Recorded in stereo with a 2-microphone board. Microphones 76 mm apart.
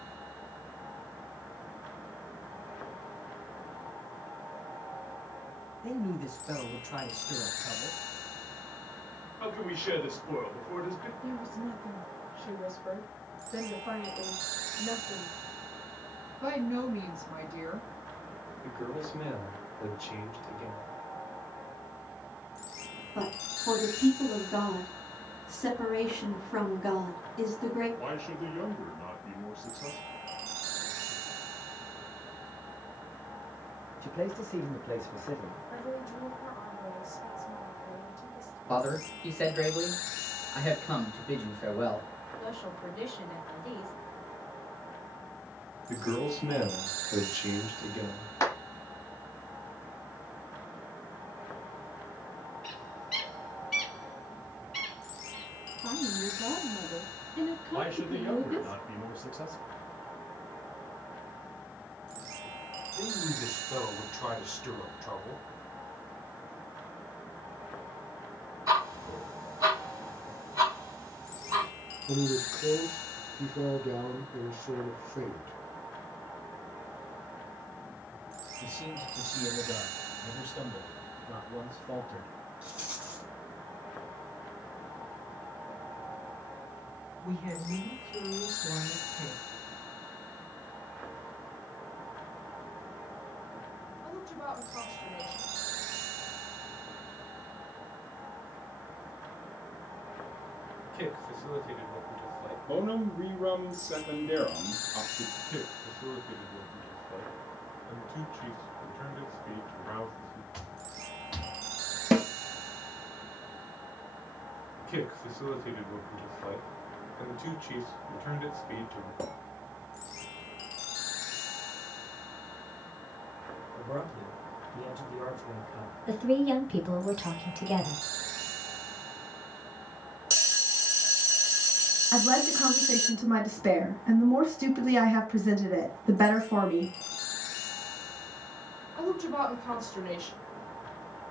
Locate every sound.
5.8 s a man speaking: 20° left (ahead or behind), 1.0 m
9.4 s a man speaking: 20° left (ahead or behind), 1.4 m
11.2 s a woman speaking: 30° right (ahead or behind), 1.6 m
16.4 s a woman speaking: 40° right (ahead or behind), 1.4 m
18.6 s a man speaking: centre (ahead or behind), 1.8 m
23.1 s a woman speaking: centre (ahead or behind), 1.2 m
28.0 s a man speaking: 15° left (ahead or behind), 1.0 m
34.0 s a man speaking: 35° left (ahead or behind), 1.1 m
35.7 s a woman speaking: 30° left (ahead or behind), 1.4 m
38.7 s a man speaking: 20° left (ahead or behind), 1.3 m
42.4 s a woman speaking: centre (ahead or behind), 1.7 m
45.9 s a man speaking: 5° right (ahead or behind), 1.6 m
48.4 s a clap: 40° left (ahead or behind), 1.5 m
52.6 s a bird: 5° left (ahead or behind), 1.9 m
55.8 s a woman speaking: 35° right (ahead or behind), 1.8 m
57.7 s a man speaking: 20° right (ahead or behind), 1.0 m
63.0 s a man speaking: 10° right (ahead or behind), 1.2 m
68.7 s ticking: 45° right (ahead or behind), 1.5 m
72.1 s a man speaking: 30° right (ahead or behind), 1.7 m
78.6 s a man speaking: 30° right (ahead or behind), 1.5 m
82.6 s a rattle: 20° right (ahead or behind), 0.7 m
87.2 s a woman speaking: 10° right (ahead or behind), 2 m
94.0 s a woman speaking: 5° left (ahead or behind), 1.8 m
100.8 s a man speaking: 20° right (ahead or behind), 1.4 m
102.7 s a man speaking: 35° right (ahead or behind), 1.5 m
105.4 s a man speaking: 20° left (ahead or behind), 1.1 m
110.5 s footsteps: 5° right (ahead or behind), 1.2 m
112.1 s a snare drum: 10° right (ahead or behind), 0.7 m
114.8 s a man speaking: 25° left (ahead or behind), 1.3 m
119.2 s a clink: 20° left (ahead or behind), 1.4 m
123.7 s a man speaking: 15° right (ahead or behind), 1.2 m
126.1 s a woman speaking: 20° right (ahead or behind), 1.0 m
130.3 s a bell: 45° right (ahead or behind), 0.7 m
132.1 s a woman speaking: 30° right (ahead or behind), 1.3 m
138.9 s a woman speaking: 5° left (ahead or behind), 1.8 m